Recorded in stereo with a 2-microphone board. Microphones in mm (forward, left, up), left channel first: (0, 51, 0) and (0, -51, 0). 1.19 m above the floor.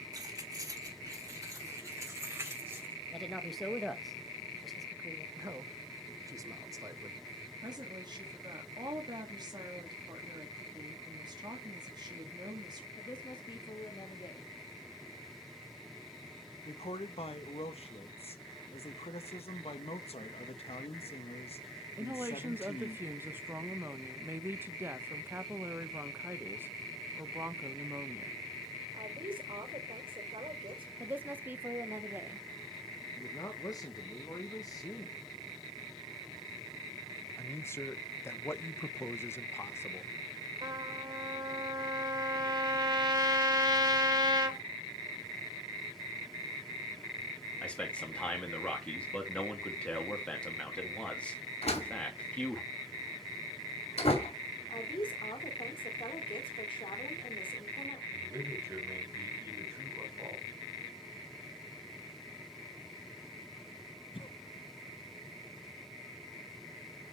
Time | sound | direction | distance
0.1 | keys jangling | 40° right (ahead or behind) | 4.5 m
3.1 | a woman speaking | centre (ahead or behind) | 1.3 m
5.4 | a man speaking | 35° right (ahead or behind) | 1.0 m
7.6 | a woman speaking | 45° right (ahead or behind) | 1.9 m
13.0 | a woman speaking | 50° left (ahead or behind) | 2 m
16.6 | a man speaking | 80° left | 1.4 m
22.0 | a woman speaking | 20° right (ahead or behind) | 1.1 m
28.9 | a woman speaking | 60° right (ahead or behind) | 4.5 m
31.0 | a woman speaking | 20° right (ahead or behind) | 1.2 m
33.2 | a man speaking | 35° left (ahead or behind) | 1.4 m
37.4 | a man speaking | 25° left (ahead or behind) | 0.6 m
40.6 | a trumpet | 45° right (ahead or behind) | 1.7 m
47.6 | a man speaking | 10° left (ahead or behind) | 2.5 m
51.6 | a door slam | 80° left | 2.5 m
54.7 | a woman speaking | 60° left (ahead or behind) | 2.5 m
58.1 | a man speaking | 25° right (ahead or behind) | 4 m
64.1 | a cough | 60° left (ahead or behind) | 1.2 m